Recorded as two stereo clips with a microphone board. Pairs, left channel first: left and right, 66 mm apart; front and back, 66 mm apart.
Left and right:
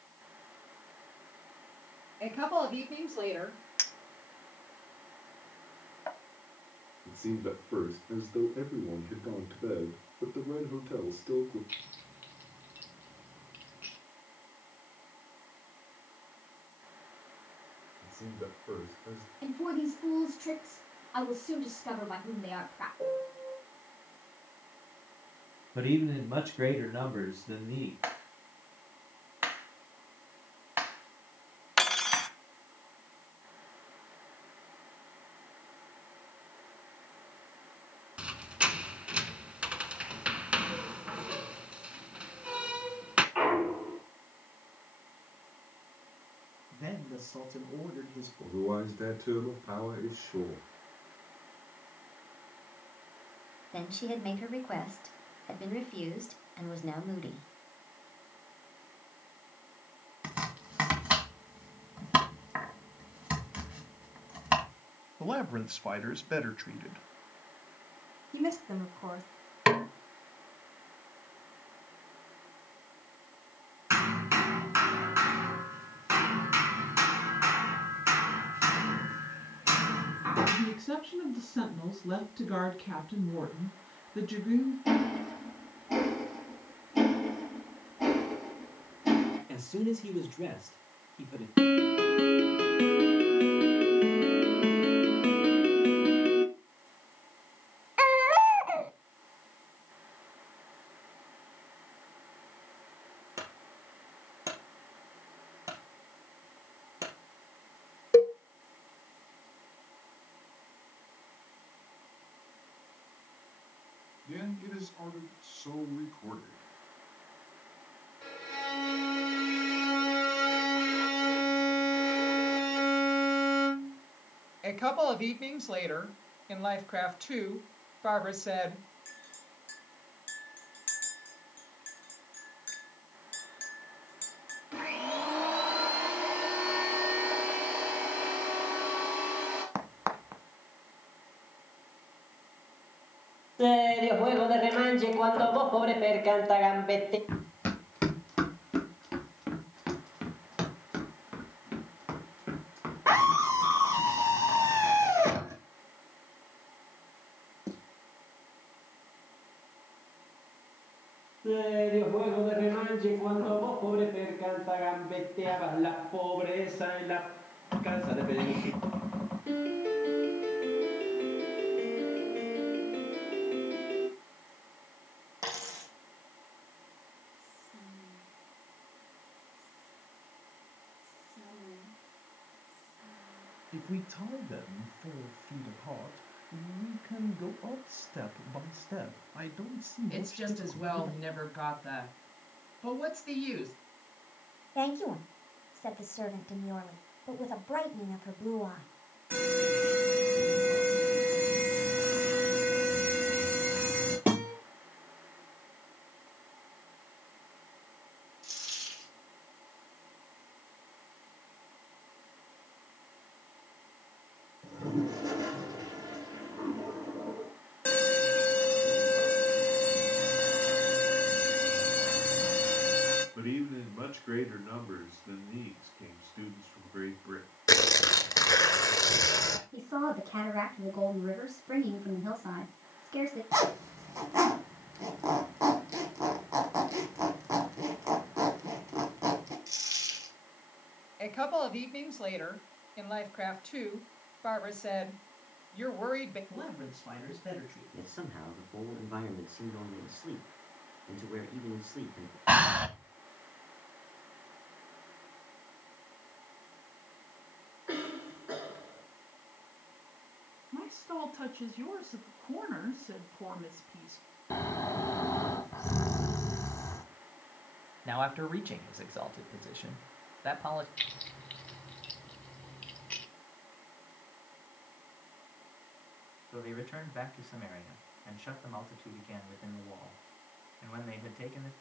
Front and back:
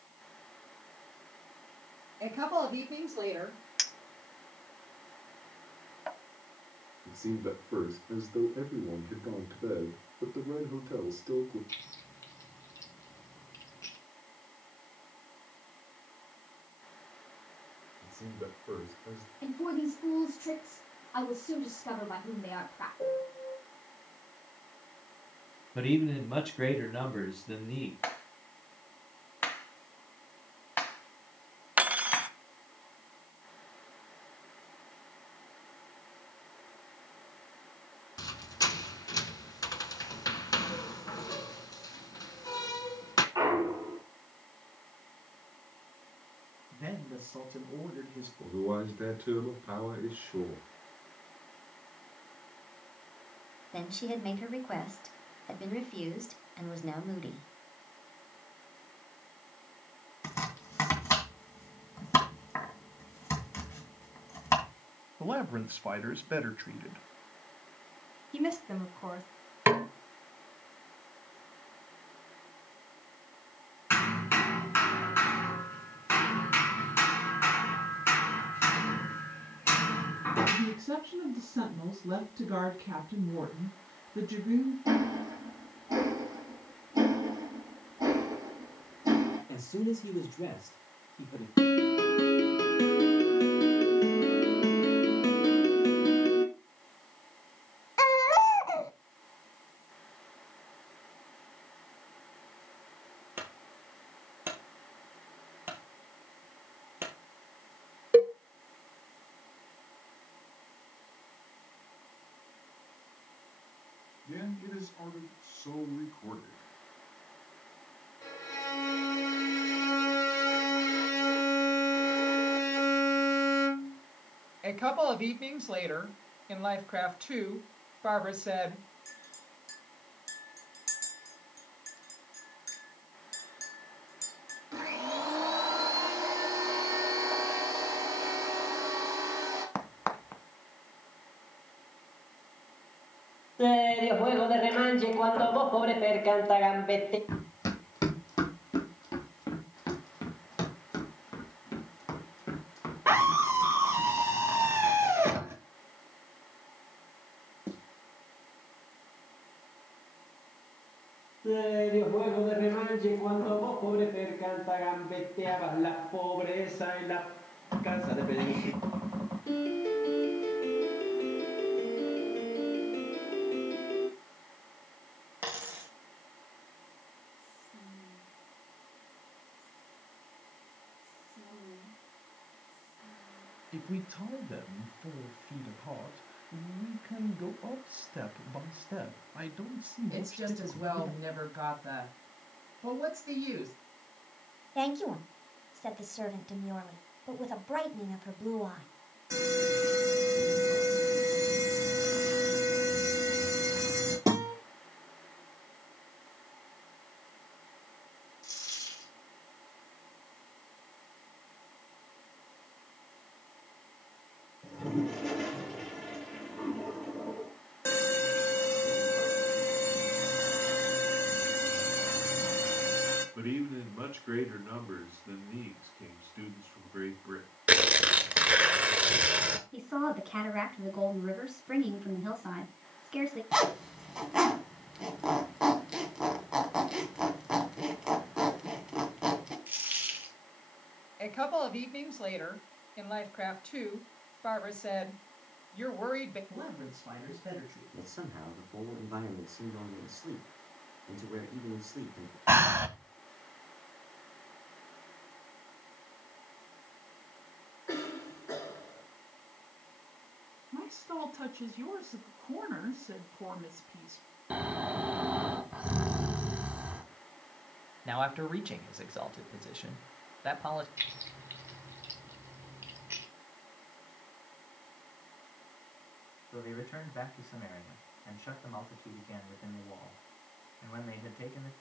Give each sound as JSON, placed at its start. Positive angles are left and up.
{"t": 2.2, "sound": "a woman speaking", "azimuth_deg": -145, "distance_m": 6.5}
{"t": 3.8, "sound": "a clink", "azimuth_deg": 90, "distance_m": 0.8}
{"t": 7.0, "sound": "a man speaking", "azimuth_deg": -145, "distance_m": 5.0}
{"t": 11.7, "sound": "keys jangling", "azimuth_deg": -35, "distance_m": 1.8}
{"t": 18.0, "sound": "a man speaking", "azimuth_deg": -135, "distance_m": 6.0}
{"t": 19.4, "sound": "a woman speaking", "azimuth_deg": 10, "distance_m": 2.0}
{"t": 23.0, "sound": "a piano", "azimuth_deg": -25, "distance_m": 3.5}
{"t": 25.8, "sound": "a man speaking", "azimuth_deg": -80, "distance_m": 1.7}
{"t": 28.0, "sound": "a clap", "azimuth_deg": -45, "distance_m": 1.7}
{"t": 31.8, "sound": "cutlery clinking", "azimuth_deg": 165, "distance_m": 0.5}
{"t": 38.2, "sound": "a squeak", "azimuth_deg": -15, "distance_m": 0.8}
{"t": 43.4, "sound": "a clunk", "azimuth_deg": -160, "distance_m": 4.0}
{"t": 46.7, "sound": "a man speaking", "azimuth_deg": -130, "distance_m": 2.5}
{"t": 48.4, "sound": "a man speaking", "azimuth_deg": -120, "distance_m": 3.5}
{"t": 53.7, "sound": "a woman speaking", "azimuth_deg": 60, "distance_m": 1.3}
{"t": 60.2, "sound": "chopping", "azimuth_deg": -25, "distance_m": 2.5}
{"t": 65.2, "sound": "a man speaking", "azimuth_deg": -155, "distance_m": 1.0}
{"t": 68.3, "sound": "a woman speaking", "azimuth_deg": -105, "distance_m": 1.8}
{"t": 69.7, "sound": "a snare drum", "azimuth_deg": -165, "distance_m": 1.1}
{"t": 73.9, "sound": "hammering", "azimuth_deg": -50, "distance_m": 2.5}
{"t": 80.5, "sound": "a woman speaking", "azimuth_deg": 180, "distance_m": 3.5}
{"t": 84.8, "sound": "ticking", "azimuth_deg": -175, "distance_m": 6.5}
{"t": 89.5, "sound": "a man speaking", "azimuth_deg": -10, "distance_m": 5.0}
{"t": 91.6, "sound": "a piano", "azimuth_deg": -20, "distance_m": 1.2}
{"t": 98.0, "sound": "a baby crying", "azimuth_deg": -25, "distance_m": 0.6}
{"t": 103.4, "sound": "a clunk", "azimuth_deg": -125, "distance_m": 2.0}
{"t": 108.1, "sound": "a cowbell", "azimuth_deg": 125, "distance_m": 0.5}
{"t": 114.2, "sound": "a man speaking", "azimuth_deg": 5, "distance_m": 2.5}
{"t": 118.2, "sound": "a violin", "azimuth_deg": 10, "distance_m": 4.0}
{"t": 124.6, "sound": "a woman speaking", "azimuth_deg": -155, "distance_m": 1.4}
{"t": 129.1, "sound": "a clink", "azimuth_deg": 30, "distance_m": 3.0}
{"t": 134.7, "sound": "a blender", "azimuth_deg": -155, "distance_m": 2.5}
{"t": 139.8, "sound": "a crack", "azimuth_deg": -45, "distance_m": 1.0}
{"t": 143.6, "sound": "laughter", "azimuth_deg": -15, "distance_m": 1.2}
{"t": 147.3, "sound": "running footsteps", "azimuth_deg": 30, "distance_m": 2.5}
{"t": 153.1, "sound": "a scream", "azimuth_deg": -135, "distance_m": 3.5}
{"t": 157.7, "sound": "footsteps", "azimuth_deg": -125, "distance_m": 2.5}
{"t": 161.4, "sound": "laughter", "azimuth_deg": -20, "distance_m": 2.5}
{"t": 167.7, "sound": "knocking", "azimuth_deg": -170, "distance_m": 5.0}
{"t": 169.5, "sound": "a piano", "azimuth_deg": -25, "distance_m": 5.5}
{"t": 175.4, "sound": "a dropped coin", "azimuth_deg": -125, "distance_m": 4.0}
{"t": 177.4, "sound": "whispering", "azimuth_deg": -175, "distance_m": 6.0}
{"t": 183.7, "sound": "a man speaking", "azimuth_deg": -125, "distance_m": 1.4}
{"t": 190.1, "sound": "a woman speaking", "azimuth_deg": 180, "distance_m": 3.0}
{"t": 194.8, "sound": "a woman speaking", "azimuth_deg": 90, "distance_m": 1.3}
{"t": 199.3, "sound": "an alarm", "azimuth_deg": -145, "distance_m": 7.5}
{"t": 204.3, "sound": "a guitar", "azimuth_deg": -155, "distance_m": 5.5}
{"t": 208.4, "sound": "a dropped coin", "azimuth_deg": 5, "distance_m": 5.5}
{"t": 214.6, "sound": "a toilet flushing", "azimuth_deg": -85, "distance_m": 3.5}
{"t": 217.8, "sound": "an alarm", "azimuth_deg": 35, "distance_m": 1.1}
{"t": 223.3, "sound": "a man speaking", "azimuth_deg": -130, "distance_m": 3.5}
{"t": 227.7, "sound": "tearing paper", "azimuth_deg": 115, "distance_m": 0.8}
{"t": 229.7, "sound": "a woman speaking", "azimuth_deg": -105, "distance_m": 2.0}
{"t": 233.5, "sound": "a zipper", "azimuth_deg": -100, "distance_m": 1.6}
{"t": 239.7, "sound": "a dropped coin", "azimuth_deg": -115, "distance_m": 1.6}
{"t": 241.2, "sound": "a woman speaking", "azimuth_deg": 45, "distance_m": 1.2}
{"t": 246.5, "sound": "a man speaking", "azimuth_deg": 180, "distance_m": 3.0}
{"t": 247.9, "sound": "a man speaking", "azimuth_deg": -160, "distance_m": 3.5}
{"t": 252.5, "sound": "breathing", "azimuth_deg": -150, "distance_m": 0.7}
{"t": 257.9, "sound": "a cough", "azimuth_deg": -30, "distance_m": 3.5}
{"t": 260.7, "sound": "a woman speaking", "azimuth_deg": -140, "distance_m": 2.5}
{"t": 264.5, "sound": "snoring", "azimuth_deg": 115, "distance_m": 0.8}
{"t": 268.1, "sound": "a man speaking", "azimuth_deg": -120, "distance_m": 1.3}
{"t": 271.0, "sound": "keys jangling", "azimuth_deg": 155, "distance_m": 1.4}
{"t": 276.5, "sound": "a man speaking", "azimuth_deg": 0, "distance_m": 2.5}